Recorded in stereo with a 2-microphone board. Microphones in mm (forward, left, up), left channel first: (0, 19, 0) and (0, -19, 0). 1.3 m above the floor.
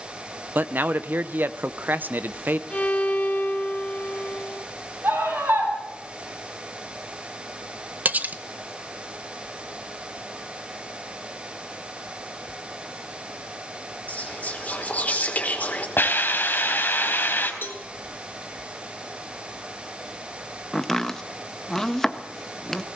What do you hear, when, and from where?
0.6 s a man speaking: 55° right (ahead or behind), 1.0 m
2.7 s a violin: 35° left (ahead or behind), 1.7 m
5.0 s a scream: 85° right, 8 m
8.1 s cutlery clinking: 50° right (ahead or behind), 0.9 m
14.1 s whispering: 40° left (ahead or behind), 4.5 m
16.0 s a hiss: 70° left (ahead or behind), 4 m
17.6 s a cowbell: 65° left (ahead or behind), 3 m
20.7 s chopping: 10° left (ahead or behind), 1.3 m